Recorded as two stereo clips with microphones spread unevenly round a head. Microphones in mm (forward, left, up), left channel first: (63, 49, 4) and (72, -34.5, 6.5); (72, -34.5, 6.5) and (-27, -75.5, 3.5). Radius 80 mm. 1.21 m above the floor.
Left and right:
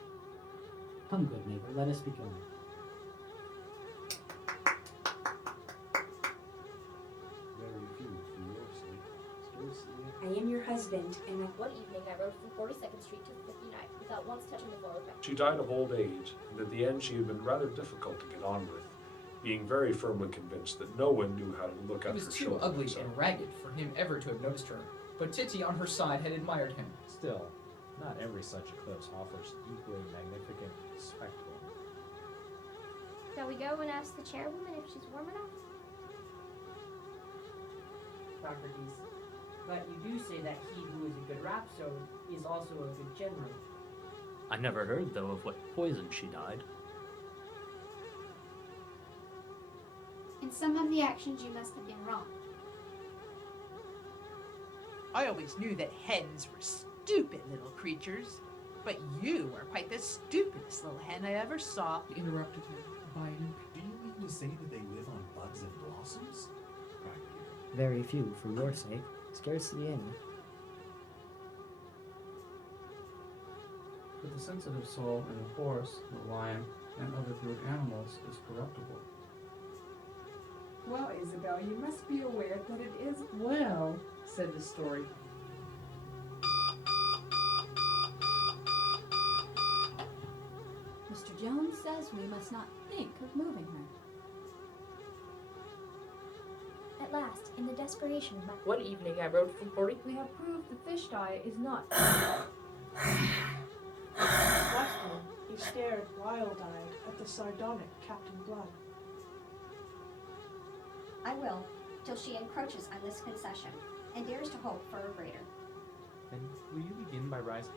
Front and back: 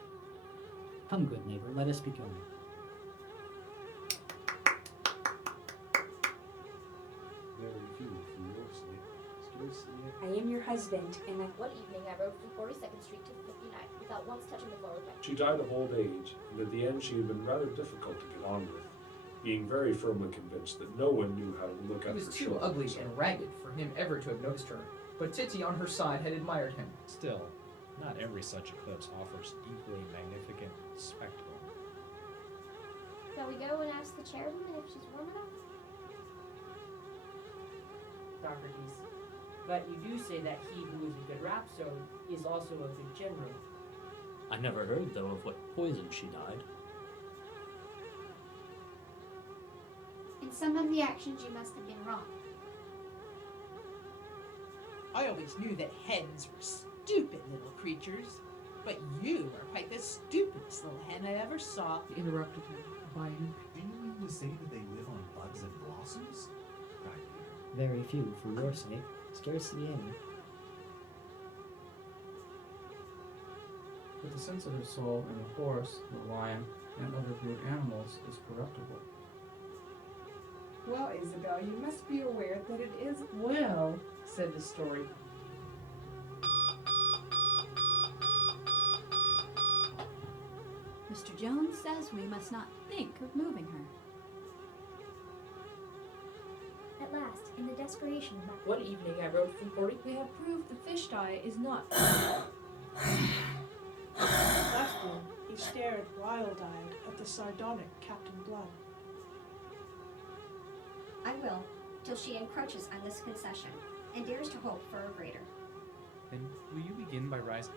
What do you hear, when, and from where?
1.1 s a man speaking: 135° right, 0.9 m
4.1 s a clap: 155° right, 0.8 m
7.5 s a man speaking: 165° right, 1.0 m
10.2 s a woman speaking: 135° left, 1.8 m
11.6 s a woman speaking: 110° left, 1.4 m
15.2 s a man speaking: 15° left, 1.3 m
22.1 s a man speaking: 100° left, 1.2 m
27.1 s a man speaking: 170° left, 0.6 m
33.4 s a woman speaking: 5° right, 0.6 m
38.4 s a man speaking: 175° left, 1.6 m
44.5 s a man speaking: 10° right, 0.6 m
50.4 s a woman speaking: 120° left, 1.3 m
55.1 s a woman speaking: 5° right, 0.8 m
62.1 s a woman speaking: 130° left, 0.6 m
63.7 s a man speaking: 130° left, 1.3 m
67.7 s a man speaking: 40° left, 0.5 m
74.2 s a man speaking: 175° right, 2 m
80.9 s a woman speaking: 170° left, 1.6 m
83.3 s a woman speaking: 160° left, 2 m
85.2 s an alarm clock: 105° left, 1.4 m
91.1 s a woman speaking: 60° right, 0.9 m
97.0 s a woman speaking: 60° left, 1.1 m
98.7 s a woman speaking: 20° left, 1.3 m
100.0 s a woman speaking: 170° right, 1.6 m
101.9 s a gasp: 15° right, 1.1 m
104.7 s a woman speaking: 165° right, 1.3 m
111.2 s a woman speaking: straight behind, 2 m
116.3 s a man speaking: straight behind, 0.5 m